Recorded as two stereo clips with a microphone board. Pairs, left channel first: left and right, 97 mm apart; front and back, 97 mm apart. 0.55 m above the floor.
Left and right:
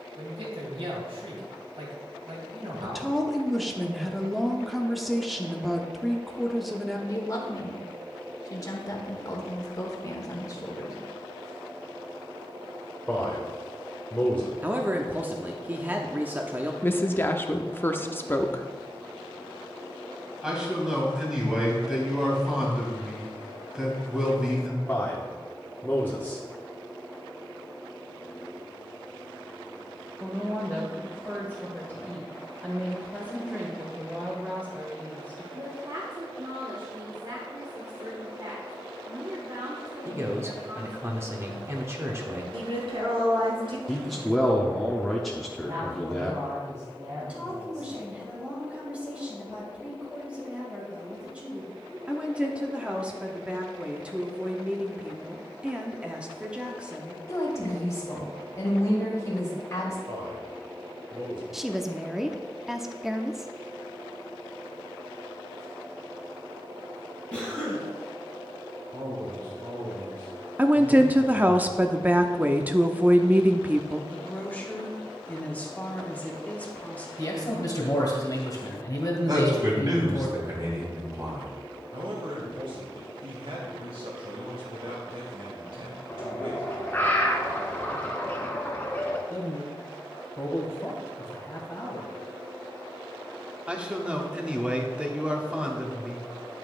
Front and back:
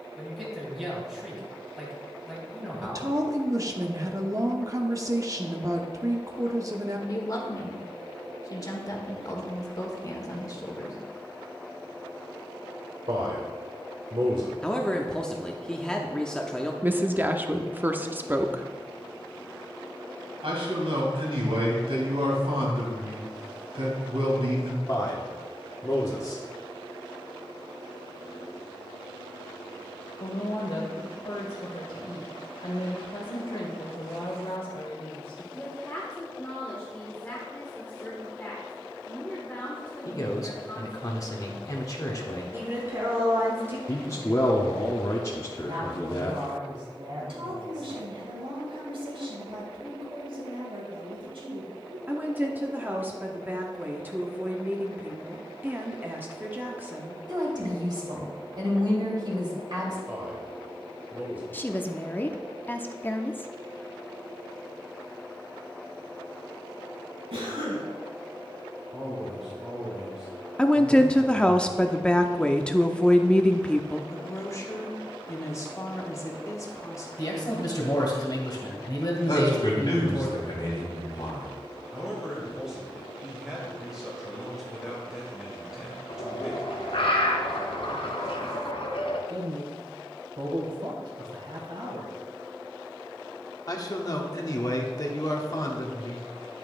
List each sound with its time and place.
0.1 s a man speaking: 95° right, 4 m
2.8 s a woman speaking: straight behind, 0.9 m
7.1 s a woman speaking: 45° left, 1.4 m
13.1 s a man speaking: 160° left, 1.4 m
14.6 s a man speaking: 65° right, 0.7 m
16.8 s a woman speaking: 130° left, 0.7 m
20.4 s a man speaking: 175° right, 3 m
24.9 s a man speaking: 30° left, 1.4 m
30.2 s a woman speaking: 20° right, 1.8 m
35.5 s a woman speaking: 70° right, 1.4 m
40.0 s a man speaking: 35° right, 1.4 m
42.5 s a woman speaking: 115° right, 4 m
43.9 s a man speaking: 5° left, 1.0 m
45.6 s a woman speaking: 140° right, 3.5 m
47.2 s a woman speaking: 165° right, 3 m
52.1 s a woman speaking: 145° right, 1.1 m
57.3 s a woman speaking: 145° left, 3.5 m
60.1 s a man speaking: 110° right, 2 m
61.5 s a woman speaking: 10° right, 0.6 m
67.3 s a cough: 170° right, 4.5 m
68.9 s a man speaking: 100° right, 2.0 m
70.6 s a woman speaking: 55° right, 0.6 m
74.1 s a woman speaking: 25° left, 1.5 m
77.2 s a man speaking: 45° left, 1.9 m
79.3 s a man speaking: 45° right, 4 m
81.9 s a man speaking: 95° right, 2 m
86.1 s a bird: 20° left, 1.5 m
89.3 s a man speaking: 150° left, 3 m
93.7 s a man speaking: 15° right, 1.1 m